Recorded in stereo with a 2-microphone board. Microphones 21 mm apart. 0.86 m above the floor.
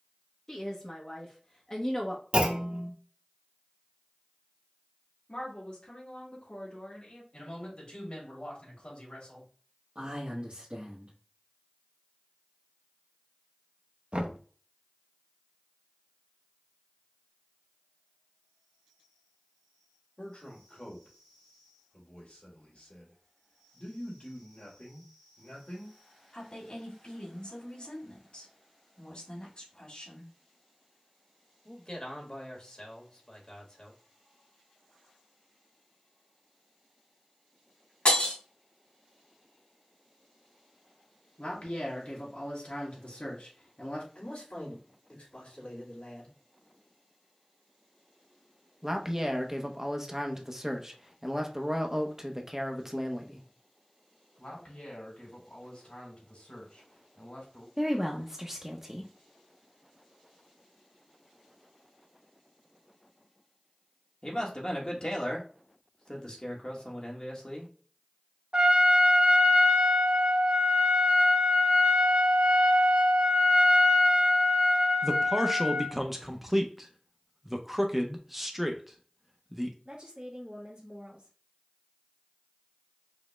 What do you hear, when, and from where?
0.5 s a woman speaking: 25° left (ahead or behind), 0.8 m
2.3 s a clunk: 60° right (ahead or behind), 0.7 m
5.3 s a woman speaking: 55° left (ahead or behind), 1.6 m
7.3 s a man speaking: 55° left (ahead or behind), 2.5 m
9.9 s a man speaking: 55° right (ahead or behind), 1.0 m
14.1 s knocking: 60° right (ahead or behind), 0.6 m
20.2 s a man speaking: 80° left, 2.5 m
26.3 s a woman speaking: 45° left (ahead or behind), 1.6 m
31.6 s a man speaking: 35° left (ahead or behind), 1.2 m
38.0 s breaking glass: 65° left (ahead or behind), 2 m
41.4 s a man speaking: 70° left (ahead or behind), 2 m
44.1 s a man speaking: 70° left (ahead or behind), 2.5 m
48.8 s a man speaking: 20° right (ahead or behind), 0.6 m
54.4 s a man speaking: 70° left (ahead or behind), 3 m
57.8 s a woman speaking: 20° right (ahead or behind), 0.6 m
64.2 s a man speaking: 40° left (ahead or behind), 1.2 m
68.5 s a trumpet: 60° right (ahead or behind), 0.7 m
75.0 s a man speaking: 10° right (ahead or behind), 0.5 m
79.8 s a woman speaking: 45° right (ahead or behind), 1.3 m